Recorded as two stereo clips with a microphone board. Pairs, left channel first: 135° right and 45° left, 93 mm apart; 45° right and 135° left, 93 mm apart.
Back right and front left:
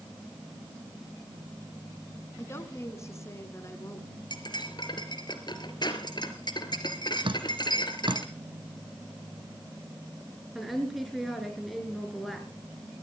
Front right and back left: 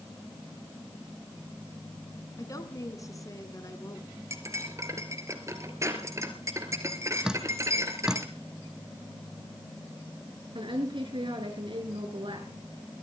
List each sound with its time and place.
2.4 s a woman speaking: 85° right, 2 m
4.3 s cutlery clinking: 170° right, 2.5 m
7.2 s dripping: 55° left, 1.3 m
10.6 s a woman speaking: 135° left, 3 m